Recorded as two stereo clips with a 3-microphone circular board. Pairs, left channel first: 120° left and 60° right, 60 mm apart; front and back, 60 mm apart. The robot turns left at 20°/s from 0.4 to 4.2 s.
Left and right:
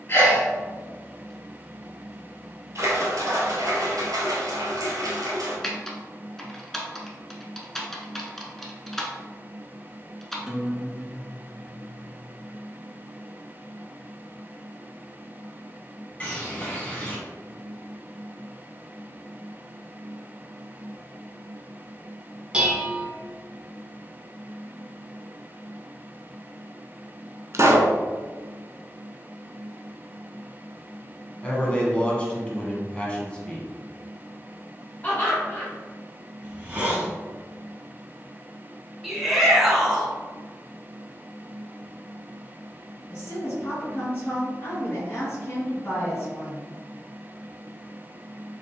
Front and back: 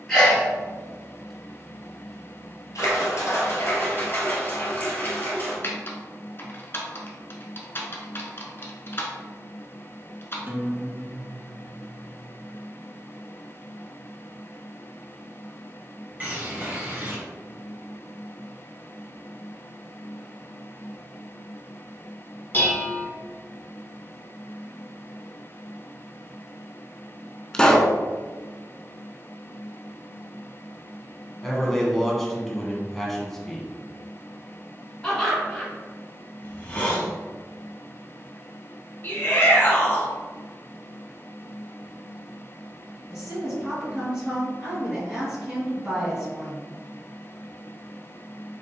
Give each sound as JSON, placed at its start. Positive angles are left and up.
{"t": 0.1, "sound": "a sneeze", "azimuth_deg": 85, "distance_m": 1.3}
{"t": 2.8, "sound": "a splash", "azimuth_deg": -30, "distance_m": 1.4}
{"t": 5.6, "sound": "typing on a keyboard", "azimuth_deg": 35, "distance_m": 0.7}
{"t": 10.5, "sound": "a guitar", "azimuth_deg": -135, "distance_m": 0.8}
{"t": 16.2, "sound": "a bird", "azimuth_deg": 165, "distance_m": 1.5}
{"t": 22.5, "sound": "dishes clattering", "azimuth_deg": 5, "distance_m": 1.0}
{"t": 27.5, "sound": "a pop", "azimuth_deg": -75, "distance_m": 0.6}
{"t": 31.4, "sound": "a man speaking", "azimuth_deg": 80, "distance_m": 1.1}
{"t": 35.0, "sound": "laughter", "azimuth_deg": 70, "distance_m": 1.3}
{"t": 36.4, "sound": "a hiss", "azimuth_deg": -30, "distance_m": 1.7}
{"t": 39.0, "sound": "a shout", "azimuth_deg": 25, "distance_m": 1.5}
{"t": 43.1, "sound": "a woman speaking", "azimuth_deg": 125, "distance_m": 1.7}